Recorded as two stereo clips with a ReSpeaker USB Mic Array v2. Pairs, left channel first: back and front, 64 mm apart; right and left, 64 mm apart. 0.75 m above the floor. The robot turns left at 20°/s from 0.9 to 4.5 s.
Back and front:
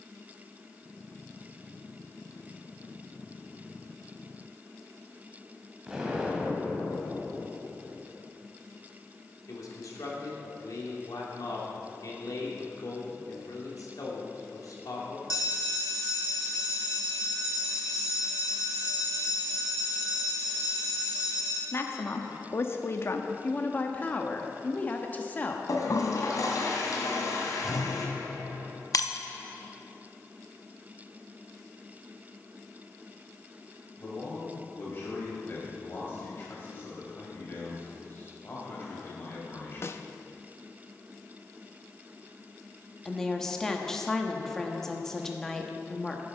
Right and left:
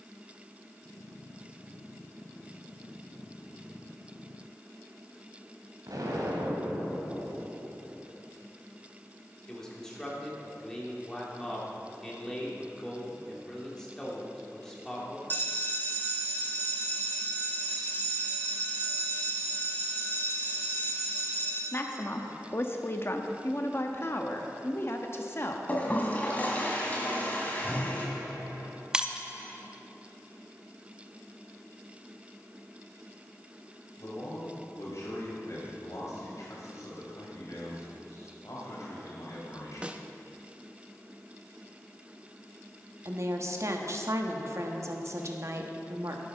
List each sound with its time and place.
5.9 s an explosion: 80° left, 2 m
9.5 s a man speaking: 170° right, 2.5 m
15.3 s a bell: 150° right, 1.3 m
21.7 s a woman speaking: 135° right, 0.9 m
23.4 s a woman speaking: 125° right, 1.1 m
25.7 s a toilet flushing: 155° right, 2 m
28.9 s breaking glass: 165° left, 0.7 m
34.0 s a man speaking: 125° right, 4.5 m
39.8 s a snare drum: 155° left, 0.5 m
43.0 s a woman speaking: 100° left, 1.2 m